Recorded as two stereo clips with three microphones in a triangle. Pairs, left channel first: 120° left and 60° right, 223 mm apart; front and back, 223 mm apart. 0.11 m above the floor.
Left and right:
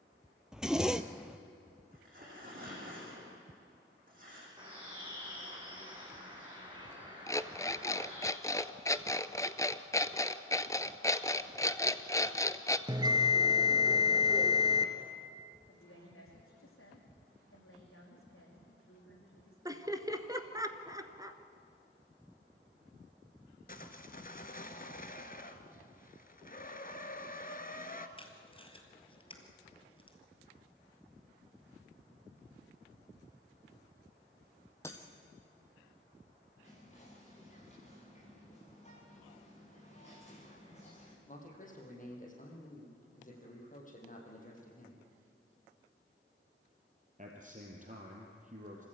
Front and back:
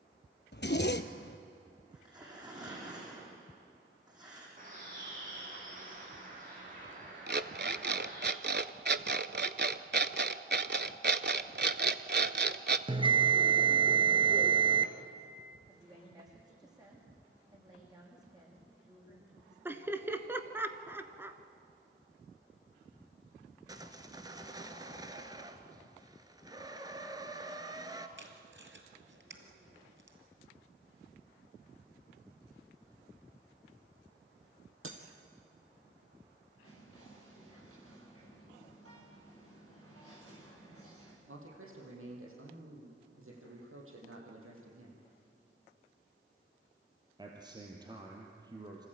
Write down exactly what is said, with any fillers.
Monte Cristo remained as unmoved as if the reproach had not been addressed to him. At the same time, he wrote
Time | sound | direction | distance
0.5 | a zipper | 30° left | 0.8 m
1.9 | tearing paper | 110° right | 6.5 m
4.6 | a bird | 130° right | 5 m
7.3 | an alarm clock | 170° right | 0.6 m
12.9 | a bell | 120° right | 1.4 m
15.7 | a woman speaking | 105° left | 6 m
19.6 | laughter | 110° right | 1.2 m
23.7 | sawing | 120° left | 1.1 m
28.2 | tape being pulled | straight behind | 2 m
34.8 | breaking glass | 160° right | 2.0 m
36.6 | whispering | straight behind | 9.5 m
41.3 | a man speaking | 170° left | 4.5 m
47.2 | a man speaking | 110° right | 2.5 m